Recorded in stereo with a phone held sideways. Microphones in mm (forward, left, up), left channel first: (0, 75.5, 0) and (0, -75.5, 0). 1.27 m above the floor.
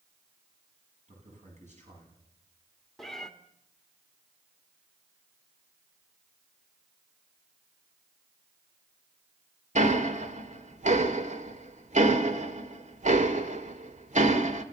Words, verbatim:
Doctor Frankie's trial.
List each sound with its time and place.
1.1 s a man speaking: 50° right (ahead or behind), 10 m
3.0 s a cat meowing: centre (ahead or behind), 1.3 m
9.8 s ticking: 55° right (ahead or behind), 1.8 m